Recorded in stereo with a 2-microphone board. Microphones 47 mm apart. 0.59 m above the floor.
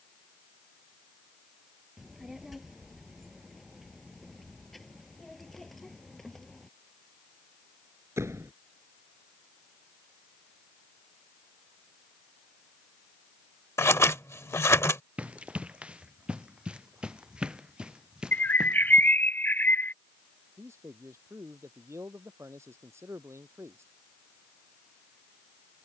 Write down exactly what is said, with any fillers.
I don't know. Here's a picture. These figures prove that the yield of the furnace is considerably increased.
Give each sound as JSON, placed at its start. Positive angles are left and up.
{"t": 2.0, "sound": "a child speaking", "side_deg": -5}
{"t": 8.2, "sound": "a door slam", "side_deg": -80}
{"t": 13.8, "sound": "scissors", "side_deg": 80}
{"t": 15.2, "sound": "running footsteps", "side_deg": -25}
{"t": 18.3, "sound": "a bird", "side_deg": 45}
{"t": 20.6, "sound": "a man speaking", "side_deg": -75}